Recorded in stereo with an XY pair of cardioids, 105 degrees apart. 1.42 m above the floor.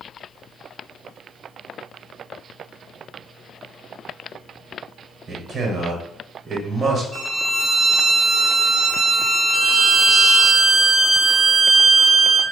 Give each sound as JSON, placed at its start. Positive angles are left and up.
{"t": 5.3, "sound": "a man speaking", "azimuth_deg": -40, "distance_m": 1.1}
{"t": 7.1, "sound": "a violin", "azimuth_deg": 20, "distance_m": 0.7}
{"t": 9.5, "sound": "a violin", "azimuth_deg": -5, "distance_m": 0.8}